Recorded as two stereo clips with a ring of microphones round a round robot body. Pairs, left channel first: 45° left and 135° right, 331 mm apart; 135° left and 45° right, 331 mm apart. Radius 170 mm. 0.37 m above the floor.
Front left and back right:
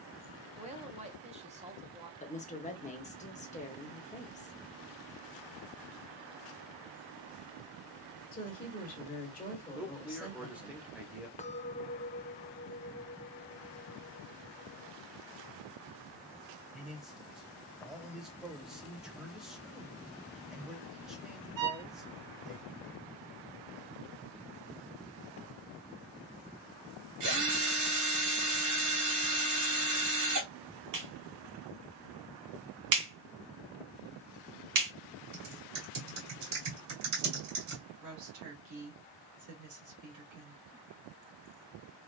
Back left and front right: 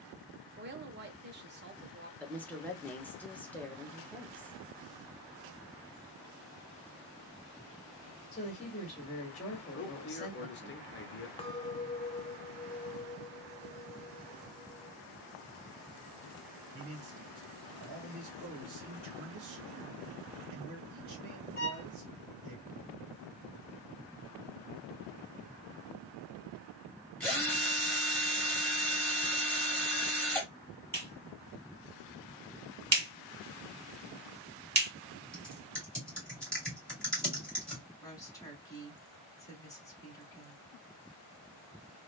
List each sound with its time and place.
0.6 s a woman speaking: 80° right, 1.0 m
2.2 s a woman speaking: 60° left, 0.8 m
8.3 s a woman speaking: 80° left, 1.5 m
9.7 s a man speaking: 140° left, 0.9 m
11.4 s a clink: 85° left, 0.6 m
16.7 s a man speaking: 45° right, 1.3 m
21.6 s a violin: 160° right, 1.8 m
27.2 s a drill: 140° right, 2 m
30.9 s a clap: 115° right, 2 m
35.3 s typing on a keyboard: 140° right, 2 m
38.0 s a woman speaking: 145° right, 2 m